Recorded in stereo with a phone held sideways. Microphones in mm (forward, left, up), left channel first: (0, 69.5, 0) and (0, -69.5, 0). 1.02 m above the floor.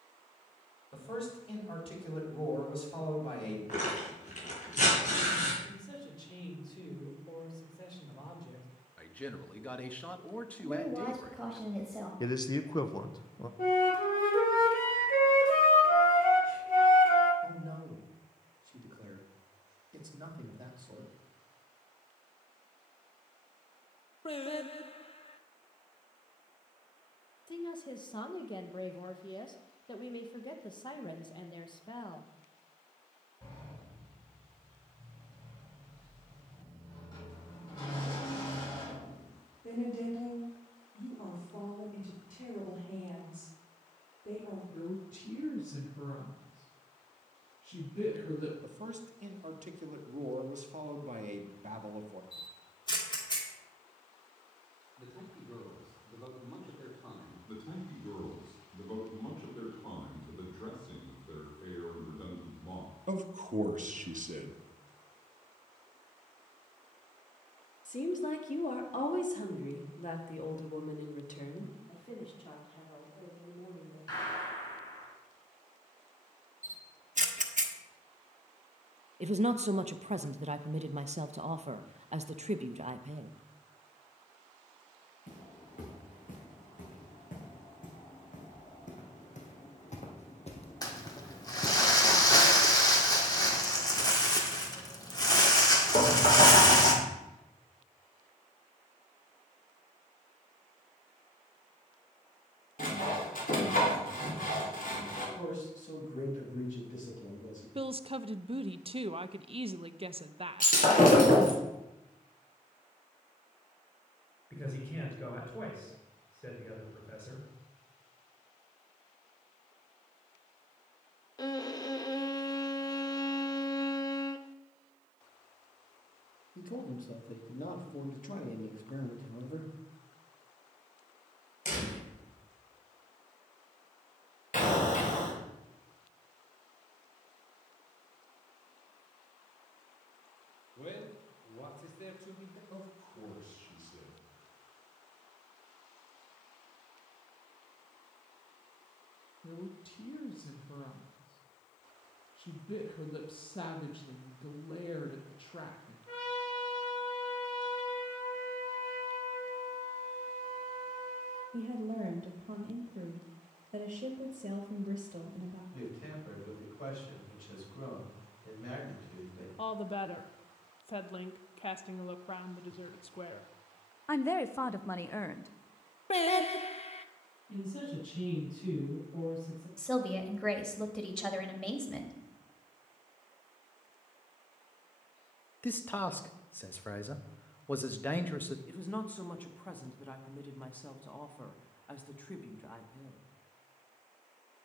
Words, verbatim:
The first inarticulate roar was followed by a... In such a chain, too, or succession of objects, I generally got a shot or two at daybreak. Percussion itself. It is the equivalent. Well, oh no, she declared. It's nothing of that sort. Sing us his song again, brave Orpheus, that we may forget the sirens and their spell. Benedetto, you are fallen into terrible hands. They are no tears in her eyes. She bit her lip. The first inarticulate roar was followed by a babble of voice. The Tyche girls devote much of their time. The Tyche girls devote much of their time to the dressing of their fair and redundant locks. Of course, she said. Seems like you are always hungry, laughed the older woman in return. I finished chopped Harold every morning. It was not so much a present that I permitted myself to offer as the tribute I pay. Bill's coveted booty, too. I could easily guess at that. Because he can't go out twice, said the other professor. He told himself that he could not afford to try any experiment, however. Well, what is there to be done? Of course, she said. There were tears in her eyes. She bit her lips savagely and glared at the track. He had learned upon inquiry that a ship would sail from Bristol in about... You have tampered with the question which has grown in magnitude. That... All the better, said Link, casting a look round the deserted square. I'm very fond of money earned. In such a chain, too, or... Sylvia and Grace looked at each other in amazement. This task, says Fraser, was as dangerous as... It was not so much a present that I permitted myself to offer as the tribute I paid.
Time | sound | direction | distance
0.9 | a man speaking | 40° left (ahead or behind) | 4 m
3.7 | tearing paper | 65° left (ahead or behind) | 4.5 m
5.6 | a man speaking | 30° left (ahead or behind) | 3.5 m
9.0 | a man speaking | 10° left (ahead or behind) | 1.1 m
10.6 | a woman speaking | centre (ahead or behind) | 1.6 m
12.2 | a man speaking | 30° left (ahead or behind) | 0.8 m
13.6 | a flute | 80° left | 2.5 m
17.4 | a man speaking | 35° right (ahead or behind) | 2.5 m
24.2 | singing | 45° left (ahead or behind) | 0.6 m
27.5 | a woman speaking | 35° left (ahead or behind) | 1.1 m
33.4 | a sliding door | 35° left (ahead or behind) | 5 m
39.6 | a woman speaking | 70° left (ahead or behind) | 3 m
44.7 | a woman speaking | 70° left (ahead or behind) | 5 m
48.6 | a man speaking | 60° right (ahead or behind) | 1.3 m
52.3 | a camera shutter | 30° left (ahead or behind) | 2.5 m
55.0 | a man speaking | 10° left (ahead or behind) | 2.5 m
57.5 | a man speaking | 35° left (ahead or behind) | 4 m
63.1 | a man speaking | 65° right (ahead or behind) | 1.1 m
67.8 | a woman speaking | 65° left (ahead or behind) | 1.8 m
71.9 | a woman speaking | 40° left (ahead or behind) | 3 m
74.1 | a gunshot | 30° left (ahead or behind) | 5 m
76.6 | a camera shutter | 65° right (ahead or behind) | 1.2 m
79.2 | a woman speaking | 55° right (ahead or behind) | 0.6 m
85.3 | footsteps | 75° left (ahead or behind) | 4.5 m
90.8 | crumpling | 30° left (ahead or behind) | 1.9 m
95.9 | knocking | 80° left | 3.5 m
102.8 | sawing | 80° left | 3 m
105.4 | a man speaking | 65° left (ahead or behind) | 6 m
107.8 | a woman speaking | 45° right (ahead or behind) | 0.5 m
110.6 | breaking glass | 75° left (ahead or behind) | 3 m
114.5 | a man speaking | 20° left (ahead or behind) | 3.5 m
121.4 | a violin | 30° left (ahead or behind) | 0.6 m
126.5 | a man speaking | 75° left (ahead or behind) | 1.7 m
131.7 | a door slam | 75° left (ahead or behind) | 4.5 m
134.5 | an explosion | 65° left (ahead or behind) | 2.5 m
140.8 | a man speaking | 65° left (ahead or behind) | 2 m
142.7 | a man speaking | 75° left (ahead or behind) | 5.5 m
149.4 | a woman speaking | 40° left (ahead or behind) | 0.9 m
156.1 | a trumpet | 45° left (ahead or behind) | 5.5 m
161.5 | a woman speaking | 65° right (ahead or behind) | 1.3 m
165.7 | a man speaking | 80° left | 6.5 m
169.6 | a woman speaking | 45° left (ahead or behind) | 0.8 m
174.1 | a woman speaking | 20° left (ahead or behind) | 0.5 m
176.1 | singing | 50° left (ahead or behind) | 0.6 m
177.5 | a man speaking | 70° left (ahead or behind) | 6.5 m
179.8 | a woman speaking | 5° left (ahead or behind) | 1.8 m
185.6 | a man speaking | 15° left (ahead or behind) | 0.9 m
188.7 | a woman speaking | 10° left (ahead or behind) | 1.2 m